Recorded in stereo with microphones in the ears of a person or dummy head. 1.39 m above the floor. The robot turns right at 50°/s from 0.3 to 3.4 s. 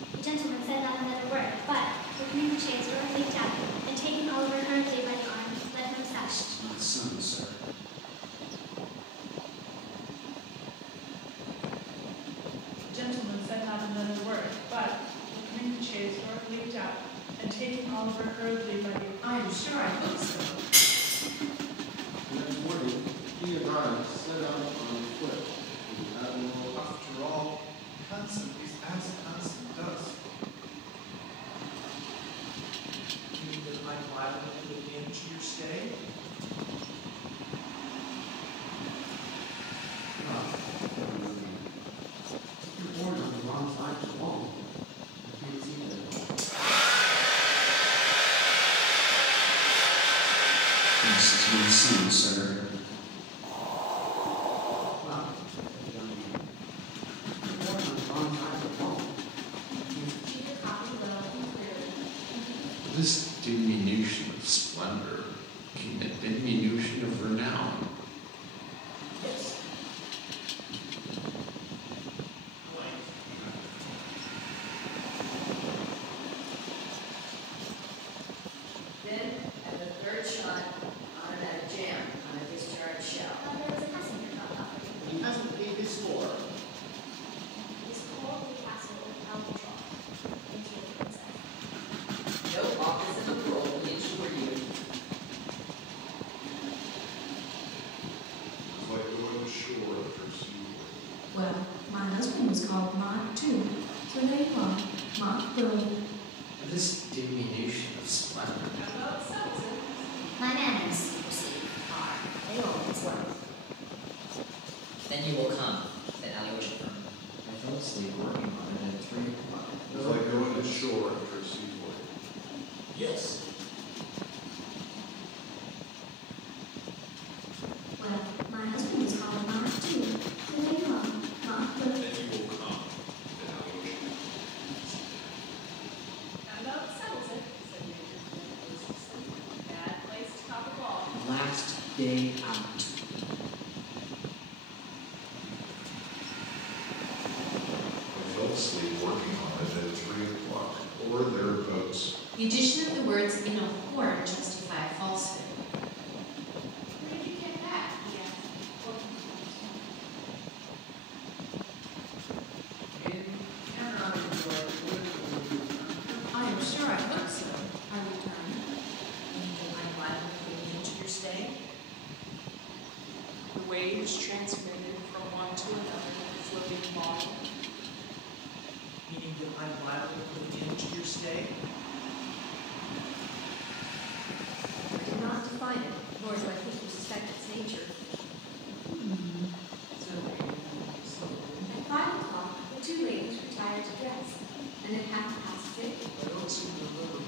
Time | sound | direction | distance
0.2 | a woman speaking | 125° left | 0.7 m
6.1 | a man speaking | 20° right (ahead or behind) | 1.2 m
12.9 | a woman speaking | 15° right (ahead or behind) | 1.0 m
19.2 | a woman speaking | 55° left (ahead or behind) | 1.4 m
20.7 | breaking glass | 10° right (ahead or behind) | 1.7 m
22.2 | a man speaking | 55° right (ahead or behind) | 1.3 m
26.8 | a man speaking | 10° right (ahead or behind) | 1.5 m
33.3 | a man speaking | 15° right (ahead or behind) | 1.7 m
40.2 | a man speaking | 40° right (ahead or behind) | 2.0 m
46.1 | a hair dryer | 5° left (ahead or behind) | 0.5 m
51.0 | a man speaking | 30° left (ahead or behind) | 0.8 m
53.4 | boiling | 25° right (ahead or behind) | 1.1 m
55.0 | a man speaking | 5° left (ahead or behind) | 1.5 m
60.2 | a woman speaking | 60° left (ahead or behind) | 1.2 m
62.8 | a man speaking | 60° right (ahead or behind) | 0.6 m
69.2 | a man speaking | 15° right (ahead or behind) | 1.3 m
72.7 | a man speaking | 60° left (ahead or behind) | 1.1 m
79.0 | a woman speaking | 25° right (ahead or behind) | 1.3 m
83.4 | a woman speaking | 15° right (ahead or behind) | 1.8 m
85.0 | a man speaking | 65° right (ahead or behind) | 0.7 m
87.8 | a woman speaking | 25° right (ahead or behind) | 1.2 m
92.5 | a woman speaking | 35° right (ahead or behind) | 1.6 m
98.7 | a man speaking | 75° left (ahead or behind) | 1.5 m
101.3 | a woman speaking | 70° left (ahead or behind) | 0.9 m
106.6 | a man speaking | 40° right (ahead or behind) | 1.6 m
108.7 | a woman speaking | 25° left (ahead or behind) | 2.0 m
110.4 | a woman speaking | 15° right (ahead or behind) | 1.0 m
115.1 | a man speaking | 15° right (ahead or behind) | 1.1 m
117.4 | a man speaking | 55° left (ahead or behind) | 0.5 m
119.9 | a man speaking | 20° left (ahead or behind) | 0.5 m
122.9 | a man speaking | 5° left (ahead or behind) | 1.1 m
128.0 | a woman speaking | 80° left | 1.0 m
132.0 | a man speaking | centre (ahead or behind) | 0.9 m
136.4 | a woman speaking | 5° right (ahead or behind) | 0.7 m
141.1 | a man speaking | 20° left (ahead or behind) | 0.5 m
148.1 | a man speaking | 30° right (ahead or behind) | 1.5 m
152.4 | a woman speaking | 5° right (ahead or behind) | 1.1 m
157.0 | a woman speaking | 55° right (ahead or behind) | 0.9 m
162.9 | a man speaking | 35° right (ahead or behind) | 1.9 m
166.3 | a woman speaking | 55° left (ahead or behind) | 0.5 m
169.3 | a man speaking | 65° left (ahead or behind) | 0.8 m
173.6 | a woman speaking | 75° right (ahead or behind) | 0.6 m
179.1 | a man speaking | 55° left (ahead or behind) | 0.8 m
185.0 | a woman speaking | 10° left (ahead or behind) | 0.7 m
188.8 | a woman speaking | 15° right (ahead or behind) | 1.5 m
191.7 | a woman speaking | 55° left (ahead or behind) | 1.2 m
196.2 | a woman speaking | 70° right (ahead or behind) | 0.8 m